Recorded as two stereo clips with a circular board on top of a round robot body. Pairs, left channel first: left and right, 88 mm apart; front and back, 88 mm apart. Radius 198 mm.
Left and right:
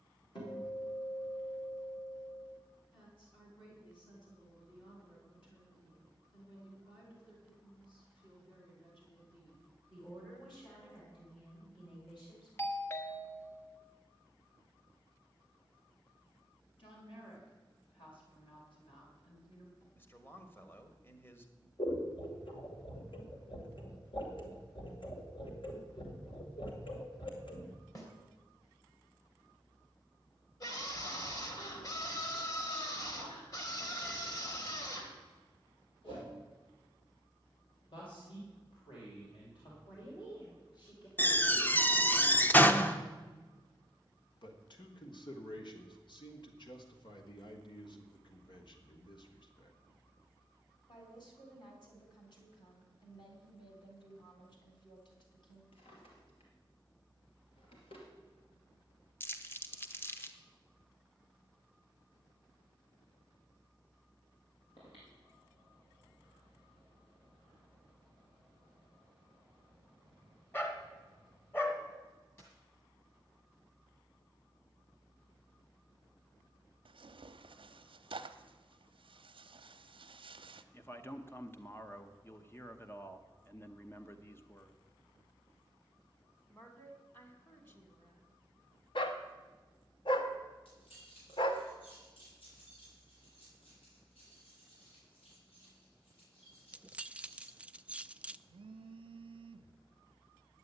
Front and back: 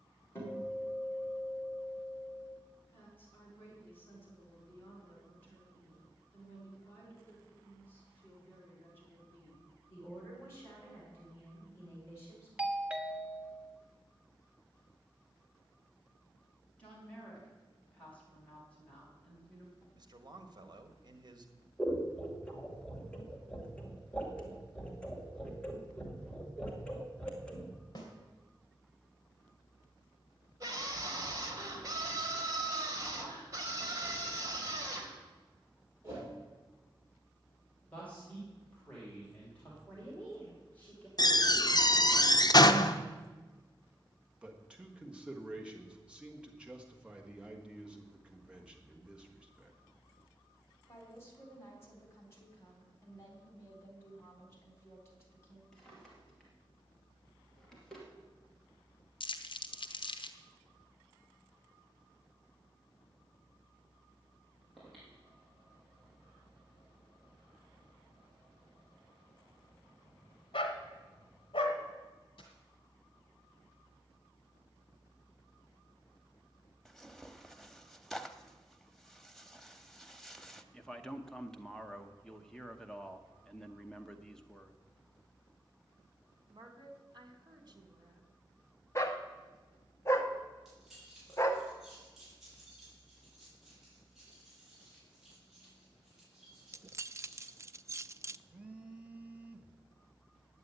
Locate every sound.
0.3 s a guitar: 65° left, 4.5 m
2.9 s a woman speaking: 65° left, 5 m
9.9 s a woman speaking: 60° left, 6.5 m
12.6 s a doorbell: 120° left, 1.4 m
16.8 s a woman speaking: 75° left, 5 m
19.9 s a man speaking: 155° left, 1.6 m
21.8 s scissors: 80° left, 2.5 m
27.9 s a snare drum: 45° left, 3 m
30.6 s a scream: 130° left, 3 m
36.0 s a whoosh: 115° left, 4.5 m
37.9 s a man speaking: 75° left, 3.5 m
39.9 s a woman speaking: 70° left, 3 m
41.2 s a door slam: 25° left, 0.9 m
44.4 s a man speaking: 105° left, 1.5 m
50.9 s a woman speaking: 60° left, 3.5 m
55.7 s a drawer: 85° left, 2.5 m
59.2 s crumpling: 25° left, 0.8 m
64.8 s breathing: 90° left, 5.5 m
70.5 s a dog barking: 25° left, 1.3 m
72.4 s a dropped coin: 30° left, 2 m
76.8 s tearing paper: 85° right, 0.7 m
80.7 s a man speaking: 80° left, 1.1 m
86.5 s a woman speaking: 150° left, 2 m
89.0 s a dog barking: 60° left, 0.8 m
90.7 s keys jangling: 95° left, 7.5 m
96.7 s keys jangling: 155° right, 0.6 m
98.5 s a phone buzzing: 105° right, 0.5 m